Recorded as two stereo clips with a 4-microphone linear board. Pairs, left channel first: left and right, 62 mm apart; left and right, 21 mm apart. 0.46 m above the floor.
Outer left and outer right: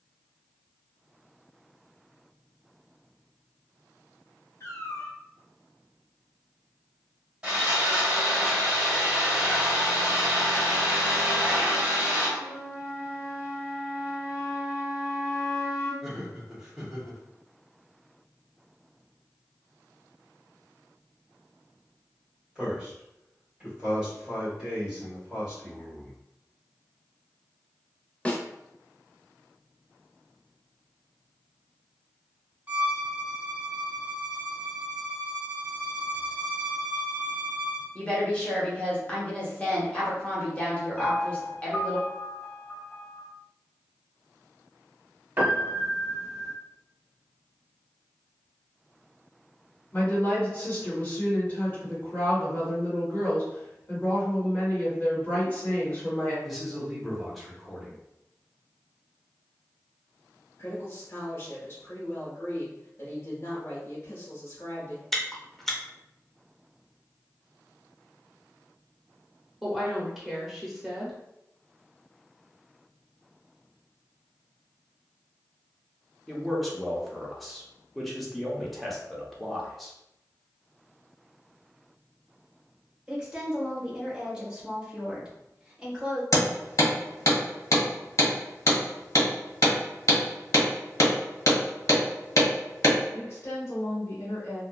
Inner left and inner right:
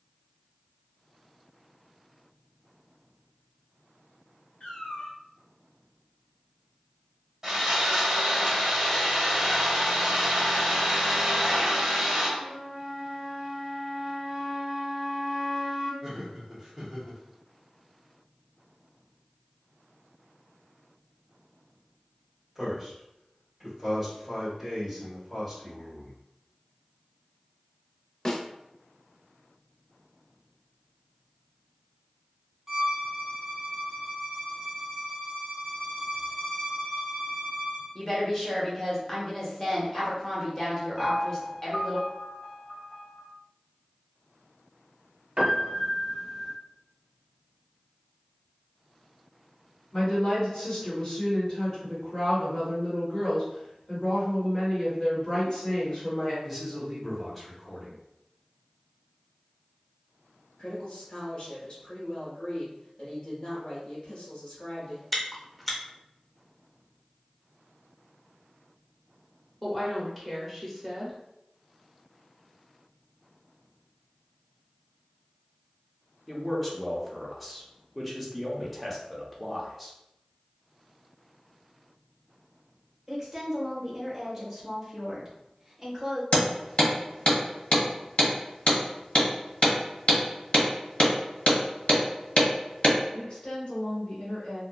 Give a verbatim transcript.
First, to fast five days in the fasting room. You better be sure because I'm gonna send Abercrombie down to your office every little My delighted sister was soon in touch with a crowd of other little girls and brought home many of their bright sayings from my This is a LibriVox recording. Critical scholarship has pretty well agreed that he did not write the epistles ascribed to him. "Oh, I don't care," she said. It works well for us, which is the only test that applies. It extends along the inner edge of a small fjord, enclosed. It extends along the inner edge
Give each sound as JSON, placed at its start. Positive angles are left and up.
{"t": 4.6, "sound": "a cat meowing", "side_deg": 50, "distance_m": 1.1}
{"t": 7.4, "sound": "sawing", "side_deg": -20, "distance_m": 1.7}
{"t": 12.4, "sound": "a flute", "side_deg": -35, "distance_m": 1.1}
{"t": 16.0, "sound": "laughter", "side_deg": -5, "distance_m": 1.0}
{"t": 22.6, "sound": "a man speaking", "side_deg": -10, "distance_m": 1.5}
{"t": 28.2, "sound": "a snare drum", "side_deg": 20, "distance_m": 0.5}
{"t": 32.7, "sound": "a violin", "side_deg": -25, "distance_m": 1.1}
{"t": 38.0, "sound": "a woman speaking", "side_deg": 20, "distance_m": 0.9}
{"t": 41.0, "sound": "a piano", "side_deg": 10, "distance_m": 0.9}
{"t": 45.4, "sound": "a piano", "side_deg": -30, "distance_m": 1.0}
{"t": 49.9, "sound": "a woman speaking", "side_deg": 30, "distance_m": 1.9}
{"t": 56.4, "sound": "a man speaking", "side_deg": 0, "distance_m": 1.0}
{"t": 60.6, "sound": "a woman speaking", "side_deg": 40, "distance_m": 1.1}
{"t": 65.1, "sound": "chewing", "side_deg": 5, "distance_m": 0.5}
{"t": 69.6, "sound": "a woman speaking", "side_deg": -5, "distance_m": 0.8}
{"t": 76.3, "sound": "a man speaking", "side_deg": 0, "distance_m": 0.7}
{"t": 83.1, "sound": "a woman speaking", "side_deg": -15, "distance_m": 1.3}
{"t": 86.3, "sound": "hammering", "side_deg": 55, "distance_m": 1.5}
{"t": 93.1, "sound": "a woman speaking", "side_deg": 50, "distance_m": 1.1}